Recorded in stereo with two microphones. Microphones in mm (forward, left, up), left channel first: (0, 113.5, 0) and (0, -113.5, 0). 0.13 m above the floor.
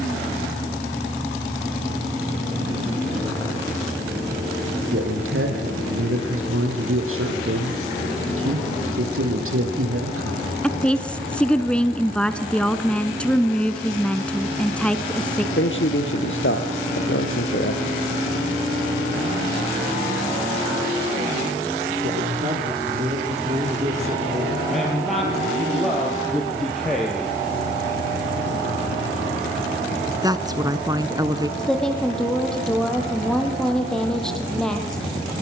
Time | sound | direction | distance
4.9 | a man speaking | 70° right (ahead or behind) | 5.5 m
10.6 | a woman speaking | 5° left (ahead or behind) | 1.2 m
15.6 | a man speaking | 60° left (ahead or behind) | 3 m
22.0 | a man speaking | 25° right (ahead or behind) | 7.5 m
24.7 | a man speaking | centre (ahead or behind) | 4.5 m
30.2 | a woman speaking | 15° right (ahead or behind) | 1.1 m
31.6 | a woman speaking | 5° left (ahead or behind) | 5 m